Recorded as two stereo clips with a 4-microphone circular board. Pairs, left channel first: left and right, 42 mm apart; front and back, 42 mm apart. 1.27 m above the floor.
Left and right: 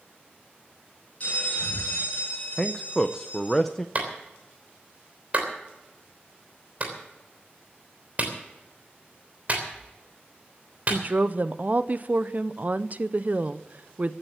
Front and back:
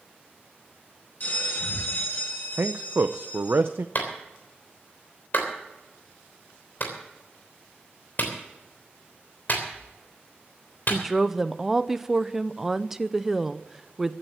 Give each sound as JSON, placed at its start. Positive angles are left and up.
{"t": 1.2, "sound": "a bell", "azimuth_deg": 35, "distance_m": 6.5}
{"t": 2.6, "sound": "a man speaking", "azimuth_deg": 170, "distance_m": 0.6}
{"t": 4.0, "sound": "a clap", "azimuth_deg": -40, "distance_m": 3.0}
{"t": 10.9, "sound": "a woman speaking", "azimuth_deg": -105, "distance_m": 0.6}